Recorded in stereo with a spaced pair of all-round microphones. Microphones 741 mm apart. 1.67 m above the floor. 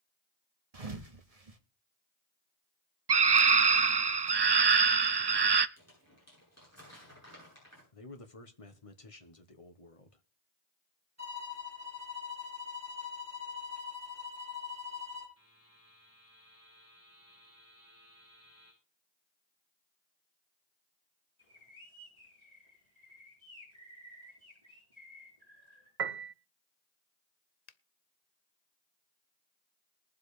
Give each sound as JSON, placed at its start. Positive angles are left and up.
{"t": 0.7, "sound": "a thud", "side_deg": -50, "distance_m": 1.5}
{"t": 3.1, "sound": "a scream", "side_deg": -40, "distance_m": 0.5}
{"t": 5.8, "sound": "crumpling", "side_deg": 20, "distance_m": 10.0}
{"t": 7.9, "sound": "a man speaking", "side_deg": 45, "distance_m": 1.3}
{"t": 11.2, "sound": "a violin", "side_deg": -20, "distance_m": 4.5}
{"t": 15.4, "sound": "a buzzer", "side_deg": 20, "distance_m": 8.5}
{"t": 21.4, "sound": "a bird", "side_deg": 40, "distance_m": 8.0}
{"t": 26.0, "sound": "a piano", "side_deg": -75, "distance_m": 0.8}
{"t": 27.7, "sound": "a finger snap", "side_deg": 60, "distance_m": 0.8}